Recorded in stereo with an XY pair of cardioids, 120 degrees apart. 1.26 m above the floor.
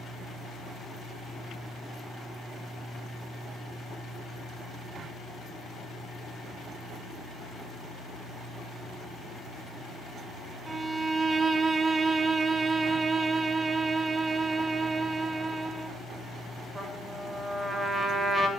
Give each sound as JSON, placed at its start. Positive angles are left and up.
{"t": 10.7, "sound": "a violin", "azimuth_deg": -25, "distance_m": 0.5}
{"t": 16.8, "sound": "a trumpet", "azimuth_deg": -20, "distance_m": 1.4}